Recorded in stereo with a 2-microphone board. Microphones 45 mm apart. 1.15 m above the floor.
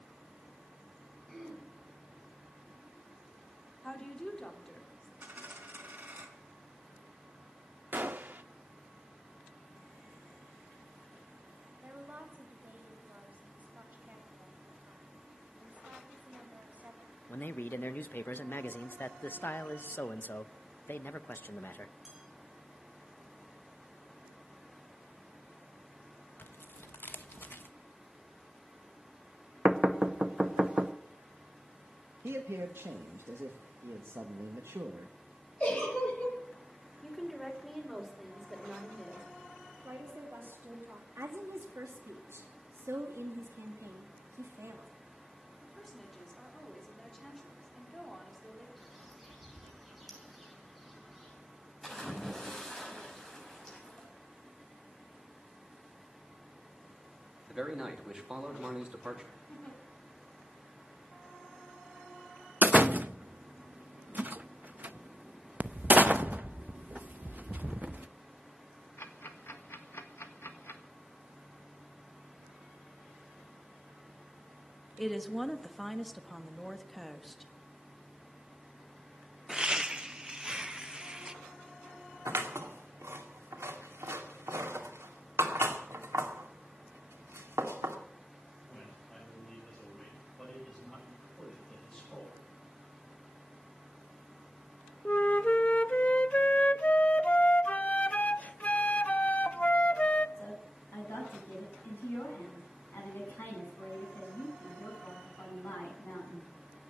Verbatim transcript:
How do you do, doctor? There were lots of debating clubs in Scotch Canada at the time, and Scott was the number of seven. When they read in their newspapers and magazines that the style is so-and-so, they never question the matter. He appeared changed, as if he had suddenly matured. You can direct me in most things, but not in his. Why does they thus still talk? As in his first speech, so in his campaign, he failed. The personages are always in their chances, and go on as though they were. The very night which followed Marnie's departure. It is one of the finest upon the north coast.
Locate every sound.
1.3 s throat clearing: 5° left (ahead or behind), 9 m
3.8 s a woman speaking: 20° left (ahead or behind), 3.5 m
5.2 s a dropped coin: 45° right (ahead or behind), 4 m
7.9 s a gunshot: 45° right (ahead or behind), 1.0 m
11.8 s a woman speaking: 35° right (ahead or behind), 3 m
17.3 s a man speaking: 45° left (ahead or behind), 0.7 m
22.1 s a bell: 5° right (ahead or behind), 4.5 m
26.4 s tearing paper: 50° left (ahead or behind), 1.2 m
29.6 s knocking: 25° right (ahead or behind), 0.8 m
32.2 s a man speaking: 75° right (ahead or behind), 1.3 m
35.6 s a giggle: 30° left (ahead or behind), 5.5 m
37.0 s a woman speaking: centre (ahead or behind), 5 m
39.8 s a woman speaking: 50° right (ahead or behind), 3.5 m
41.2 s a woman speaking: 75° right (ahead or behind), 2.5 m
45.6 s a woman speaking: 10° left (ahead or behind), 4 m
48.8 s a bird: centre (ahead or behind), 6.5 m
51.8 s a splash: 15° left (ahead or behind), 6 m
57.5 s a man speaking: 20° right (ahead or behind), 2.5 m
59.5 s a giggle: 25° left (ahead or behind), 8 m
62.6 s a door slam: 40° right (ahead or behind), 0.5 m
69.0 s ticking: 60° left (ahead or behind), 1.5 m
75.0 s a woman speaking: 5° left (ahead or behind), 1.2 m
79.5 s laughter: 25° right (ahead or behind), 0.6 m
82.3 s scissors: 75° right (ahead or behind), 2 m
88.6 s a man speaking: 15° left (ahead or behind), 6.5 m
95.0 s a flute: 35° left (ahead or behind), 0.5 m
100.4 s a woman speaking: 55° left (ahead or behind), 8.5 m